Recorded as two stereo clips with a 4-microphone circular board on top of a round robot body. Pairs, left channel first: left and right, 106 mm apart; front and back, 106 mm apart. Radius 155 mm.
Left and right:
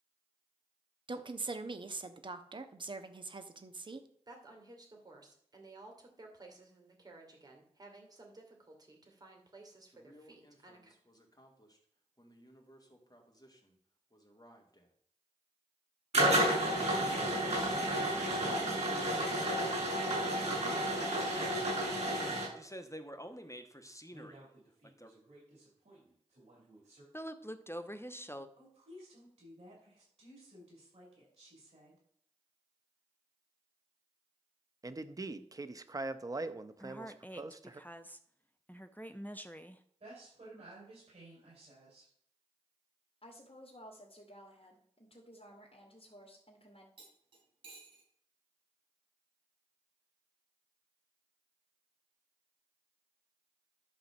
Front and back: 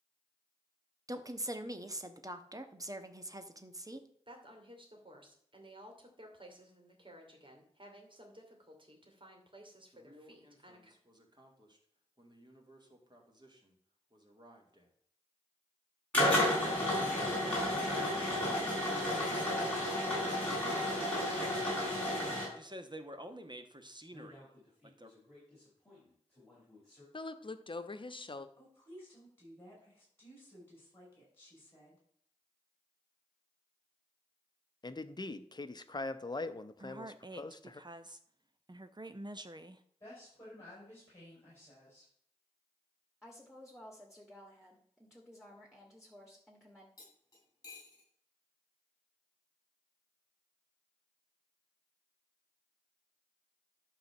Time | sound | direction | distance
1.1 | a woman speaking | 125° right | 1.1 m
4.3 | a woman speaking | 145° right | 2.5 m
9.9 | a man speaking | 140° left | 2.5 m
16.1 | a drill | 80° right | 6.5 m
22.6 | a man speaking | 145° left | 1.3 m
24.1 | a man speaking | 85° right | 5 m
27.1 | a woman speaking | 25° left | 1.0 m
28.6 | a woman speaking | 70° right | 6 m
34.8 | a man speaking | 40° right | 0.9 m
36.8 | a woman speaking | 160° left | 0.7 m
40.0 | a woman speaking | 70° right | 5.5 m
43.2 | a woman speaking | 95° left | 1.9 m
47.0 | cutlery clinking | 60° right | 4.5 m